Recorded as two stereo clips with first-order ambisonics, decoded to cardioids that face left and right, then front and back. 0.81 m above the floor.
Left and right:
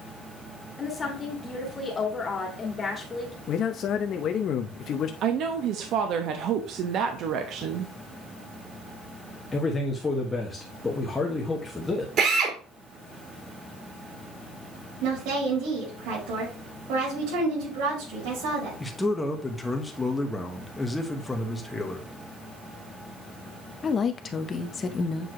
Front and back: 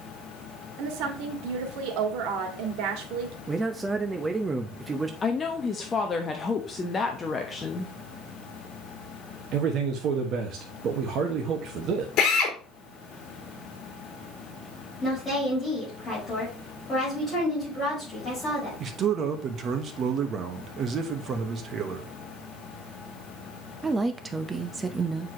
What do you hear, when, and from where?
0.8 s a woman speaking: 165° left, 2 m
3.5 s a man speaking: 110° left, 0.7 m
5.2 s a woman speaking: 65° right, 0.9 m
9.5 s a man speaking: 165° left, 1.3 m
12.2 s a drill: 40° right, 2.5 m
15.0 s a woman speaking: 75° right, 4.5 m
18.8 s a man speaking: 170° left, 1.1 m
23.8 s a woman speaking: 125° left, 0.7 m